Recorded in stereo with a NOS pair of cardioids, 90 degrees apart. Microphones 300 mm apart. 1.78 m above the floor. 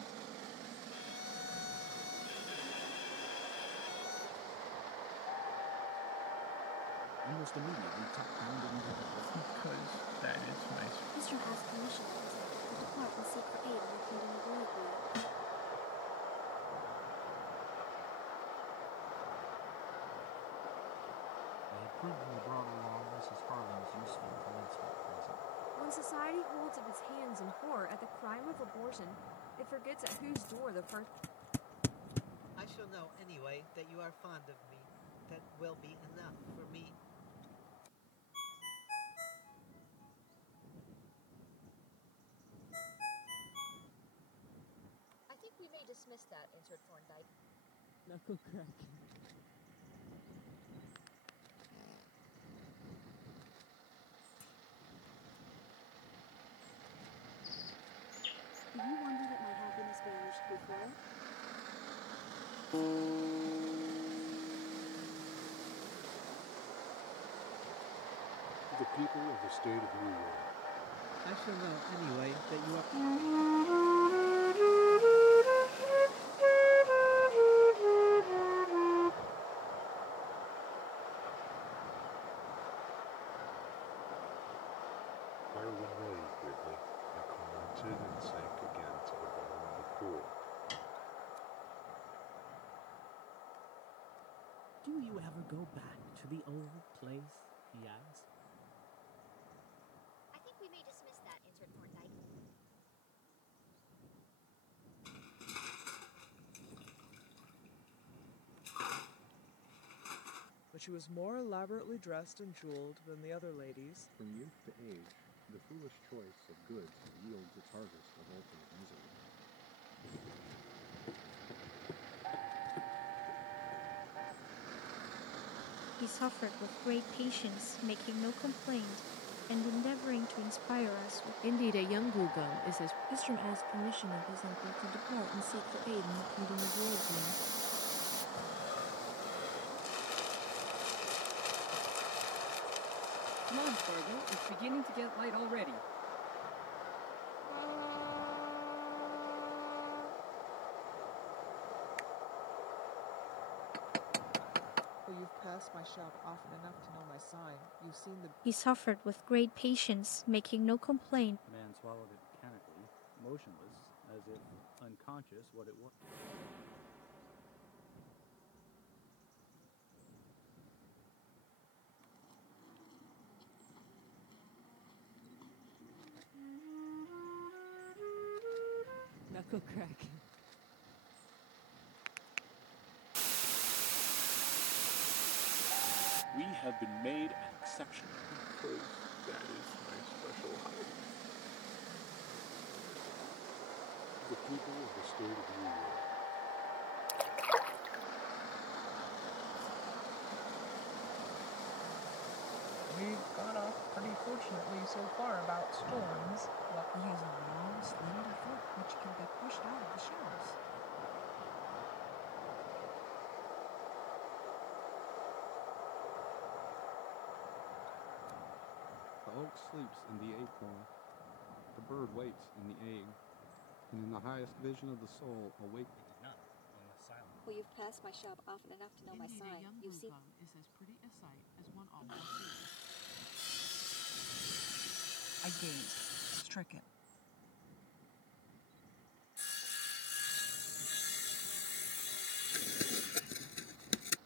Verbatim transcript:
Almost immediately, Tuck pounded into the door. Because that is my... Mister has permission to depart and seek for aid in the kingdom of Olivia. They prudently brought along Missus Harling's useful commencement present. When society holds up its hands in horror at the crime of abortion, it forgets at whose door the first... I shall know anyway that you are fond of me. That will be enough for me. I think we may dismiss that, answered Thorndyke. Knuckle cracking. Do you wonder that my happiness vanished before? The people of the state of New York. I shall know anyway that you are... Fire went away, Ridley, and commented and sank again to the bottom of the pool. Do you ever go back to the old place? He asked. I think we may dismiss that, answered Thorndyke. But she was more elaborately dressed and jeweled than the other ladies. From youth to age, the foolish choice of goods yields its harvest of ultimate misery. He suffered with great patience, making no complaint, and endeavoring to inspire us with... Indeed, a young blue gum is his... Tristram asked permission of his uncle to depart and seek for aid in the kingdom of Olivia. Come on, Fargo, it's beginning to get light already. You've passed my shop often enough to know my sign. You've seen the... He suffered with great patience, making no complaint. The man swallowed it mechanically, motionless, as if unconscious what it was. Knuckle cracking. We have been made an exception. Because that is my special hobby. The people of the state of New York. We've got off pretty fortunately so far about storms. Lucky is a long, slender foot which can be pushed out of the shelves. The oak sleeps in the acorn, the bird waits in the egg, and in the highest vision of the soul awake into none unless silent. Well, you've passed my shop often enough to know Indeed, my sign. A young you see, is as pretty a sight as one always sees. I gazed, stricken.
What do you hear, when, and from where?
0.9 s a violin: 45° left
7.2 s a man speaking: 50° right
9.3 s a man speaking: 50° left
11.2 s a woman speaking: 60° left
15.2 s a snare drum: 50° left
21.7 s a man speaking: 60° left
25.8 s a woman speaking: 70° left
30.1 s tape being pulled: 5° left
32.6 s a man speaking: 65° left
38.3 s a ringtone: 25° left
45.3 s a woman speaking: 15° left
48.1 s a crack: 45° left
51.7 s a squeak: 55° left
54.4 s a clunk: 50° left
57.4 s a bird: 60° left
58.7 s a woman speaking: 40° left
62.7 s a guitar: 20° left
68.7 s a man speaking: 40° left
71.2 s a man speaking: 35° right
72.9 s a flute: 5° right
85.5 s a man speaking: straight ahead
90.7 s a piano: 50° left
94.8 s a man speaking: 50° right
100.3 s a woman speaking: 60° left
105.0 s cutlery clinking: 65° left
110.7 s a woman speaking: 35° left
114.2 s a man speaking: 40° right
120.0 s running footsteps: 15° left
126.0 s a woman speaking: 55° left
131.4 s a woman speaking: 30° left
133.1 s a woman speaking: 25° right
136.6 s a hiss: 15° right
138.3 s breathing: 35° left
139.8 s crumpling: 65° left
143.5 s a man speaking: 35° right
147.5 s a trumpet: 10° left
152.0 s a finger snap: 45° right
153.7 s hammering: 30° right
155.1 s a woman speaking: 15° right
158.4 s a woman speaking: 60° left
161.5 s a man speaking: 60° left
166.0 s a whoosh: 5° right
172.0 s chewing: 15° left
176.3 s a flute: 45° right
179.3 s a crack: 65° right
183.2 s a hiss: 65° right
186.3 s a man speaking: straight ahead
188.3 s a man speaking: straight ahead
194.2 s a man speaking: 20° left
197.1 s a splash: 5° left
202.9 s a woman speaking: straight ahead
206.9 s a woman speaking: 65° left
219.3 s a man speaking: 70° left
226.0 s a man speaking: 35° left
227.5 s a woman speaking: 20° left
229.1 s a woman speaking: 70° left
232.0 s sawing: 50° left
235.4 s a woman speaking: 65° left
239.4 s sawing: 35° left
242.5 s crumpling: 40° left